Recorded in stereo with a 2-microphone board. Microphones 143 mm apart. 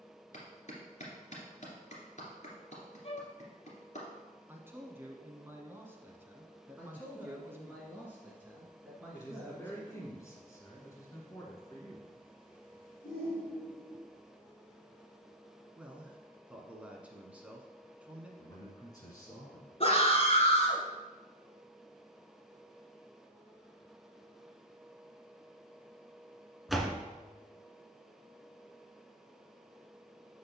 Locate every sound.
0.3 s a clap: 55° left (ahead or behind), 2 m
3.0 s a flute: 50° left (ahead or behind), 0.7 m
4.5 s a man speaking: 15° right (ahead or behind), 1.0 m
6.8 s a man speaking: 15° right (ahead or behind), 2 m
9.1 s a man speaking: 20° left (ahead or behind), 1.8 m
13.0 s a shout: centre (ahead or behind), 3 m
15.8 s a man speaking: 10° right (ahead or behind), 1.2 m
18.4 s a man speaking: 25° left (ahead or behind), 1.8 m
19.8 s a scream: 45° left (ahead or behind), 1.6 m
26.7 s a door slam: centre (ahead or behind), 0.9 m